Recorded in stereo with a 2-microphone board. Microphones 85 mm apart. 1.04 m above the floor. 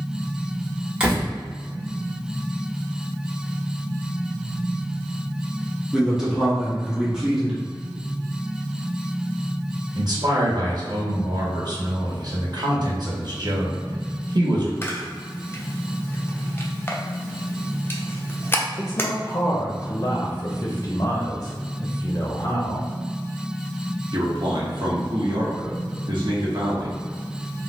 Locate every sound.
1.0 s a door slam: 10° right (ahead or behind), 1.5 m
5.9 s a man speaking: 5° right (ahead or behind), 1.3 m
9.9 s a man speaking: 50° right (ahead or behind), 1.2 m
14.8 s a camera shutter: 25° left (ahead or behind), 0.6 m
18.8 s a man speaking: 40° left (ahead or behind), 0.6 m
24.1 s a man speaking: 65° right (ahead or behind), 1.4 m